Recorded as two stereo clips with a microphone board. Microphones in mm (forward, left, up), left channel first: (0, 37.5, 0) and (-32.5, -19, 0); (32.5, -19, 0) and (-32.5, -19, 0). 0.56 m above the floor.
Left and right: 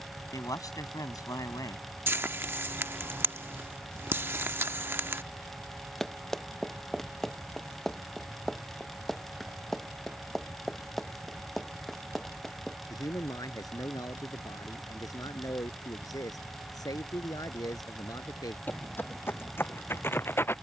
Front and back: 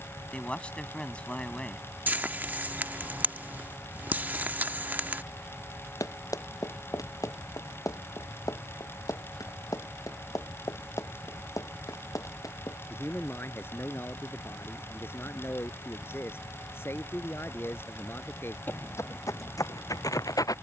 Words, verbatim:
They watched their friends fly away. The human mind has no knowledge of the body and does not know to exist save through the ideas of the Monte Cave.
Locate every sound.
0.3 s a man speaking: 70° left
2.1 s frying: 140° right
6.0 s running footsteps: 25° right
12.9 s a man speaking: 50° left
18.7 s footsteps: 25° left; by 20.5 s 10° left